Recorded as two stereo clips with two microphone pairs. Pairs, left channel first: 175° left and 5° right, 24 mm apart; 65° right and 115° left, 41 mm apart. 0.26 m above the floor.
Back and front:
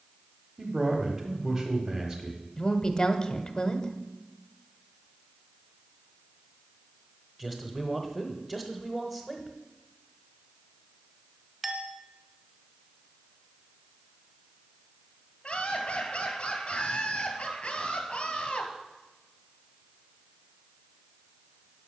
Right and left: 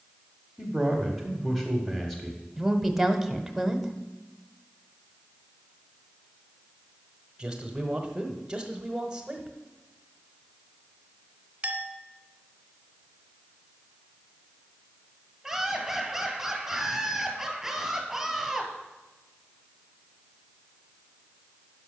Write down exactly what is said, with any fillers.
He brought a two bushel basket. It won't be delicate, will it? Just as we want food, just as we want sleep.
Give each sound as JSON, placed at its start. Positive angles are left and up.
{"t": 0.6, "sound": "a man speaking", "azimuth_deg": 15, "distance_m": 1.2}
{"t": 2.6, "sound": "a woman speaking", "azimuth_deg": -160, "distance_m": 1.0}
{"t": 7.4, "sound": "a man speaking", "azimuth_deg": 70, "distance_m": 1.0}
{"t": 11.6, "sound": "a clink", "azimuth_deg": 65, "distance_m": 0.9}
{"t": 15.4, "sound": "laughter", "azimuth_deg": -160, "distance_m": 2.0}